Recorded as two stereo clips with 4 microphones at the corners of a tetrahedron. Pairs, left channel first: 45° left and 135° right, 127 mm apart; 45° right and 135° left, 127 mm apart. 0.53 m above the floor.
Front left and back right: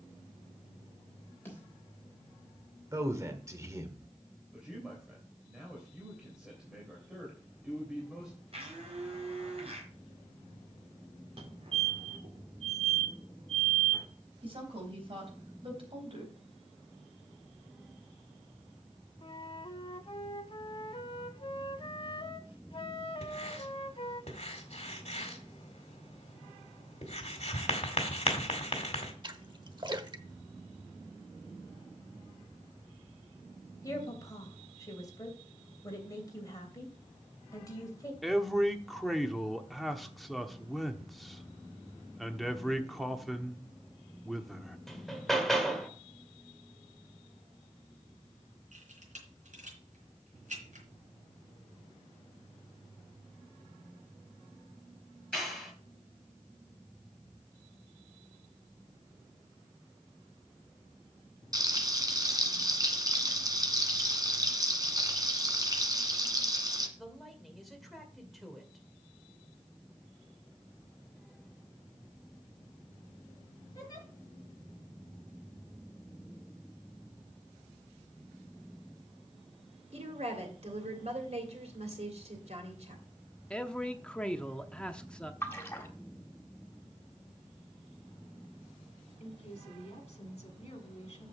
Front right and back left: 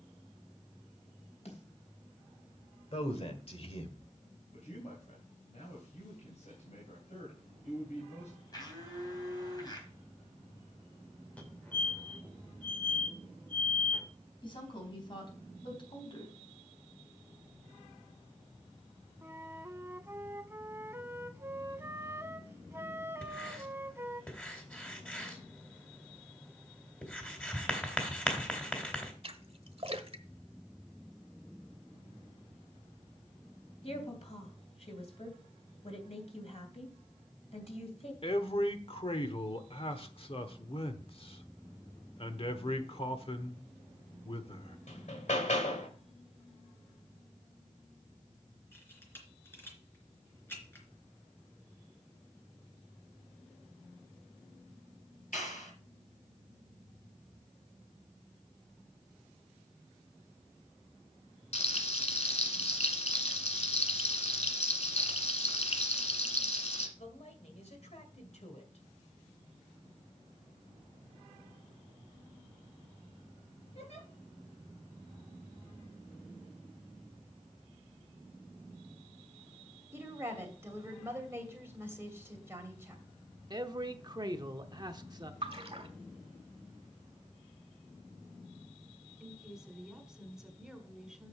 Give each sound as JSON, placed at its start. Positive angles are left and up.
{"t": 1.4, "sound": "a snare drum", "azimuth_deg": -25, "distance_m": 3.0}
{"t": 2.9, "sound": "a man speaking", "azimuth_deg": -70, "distance_m": 1.5}
{"t": 4.5, "sound": "a man speaking", "azimuth_deg": -50, "distance_m": 3.5}
{"t": 8.5, "sound": "a blender", "azimuth_deg": -100, "distance_m": 3.5}
{"t": 11.4, "sound": "a fire alarm", "azimuth_deg": -120, "distance_m": 2.5}
{"t": 14.4, "sound": "a woman speaking", "azimuth_deg": -95, "distance_m": 4.0}
{"t": 19.2, "sound": "a flute", "azimuth_deg": 70, "distance_m": 0.5}
{"t": 23.2, "sound": "writing", "azimuth_deg": 30, "distance_m": 2.0}
{"t": 29.2, "sound": "a splash", "azimuth_deg": 175, "distance_m": 1.0}
{"t": 33.8, "sound": "a woman speaking", "azimuth_deg": -15, "distance_m": 3.0}
{"t": 38.2, "sound": "a man speaking", "azimuth_deg": -45, "distance_m": 1.1}
{"t": 44.9, "sound": "hammering", "azimuth_deg": -40, "distance_m": 1.5}
{"t": 48.7, "sound": "a camera shutter", "azimuth_deg": -115, "distance_m": 3.5}
{"t": 55.3, "sound": "a clap", "azimuth_deg": -45, "distance_m": 6.5}
{"t": 61.5, "sound": "frying", "azimuth_deg": -75, "distance_m": 1.6}
{"t": 67.0, "sound": "a man speaking", "azimuth_deg": -45, "distance_m": 2.5}
{"t": 73.8, "sound": "a giggle", "azimuth_deg": -15, "distance_m": 4.5}
{"t": 79.9, "sound": "a woman speaking", "azimuth_deg": -155, "distance_m": 3.0}
{"t": 83.5, "sound": "a man speaking", "azimuth_deg": 120, "distance_m": 0.9}
{"t": 85.4, "sound": "a splash", "azimuth_deg": 115, "distance_m": 1.6}
{"t": 89.2, "sound": "a woman speaking", "azimuth_deg": 50, "distance_m": 1.8}